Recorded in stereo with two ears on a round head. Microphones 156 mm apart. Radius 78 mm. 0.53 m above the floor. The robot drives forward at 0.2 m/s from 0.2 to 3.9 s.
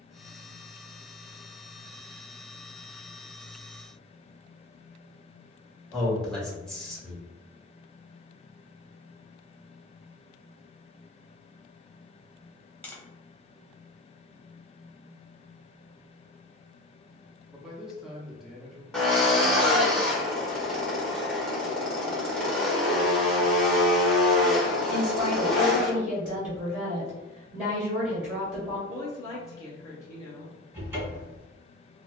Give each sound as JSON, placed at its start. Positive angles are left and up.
{"t": 5.9, "sound": "a man speaking", "side_deg": 5, "distance_m": 1.3}
{"t": 12.8, "sound": "tapping", "side_deg": 10, "distance_m": 0.7}
{"t": 17.5, "sound": "a man speaking", "side_deg": -5, "distance_m": 0.8}
{"t": 18.9, "sound": "a drill", "side_deg": 5, "distance_m": 1.1}
{"t": 24.9, "sound": "a woman speaking", "side_deg": -5, "distance_m": 1.6}
{"t": 28.9, "sound": "a woman speaking", "side_deg": 20, "distance_m": 0.7}
{"t": 30.7, "sound": "a cupboard door", "side_deg": -15, "distance_m": 1.3}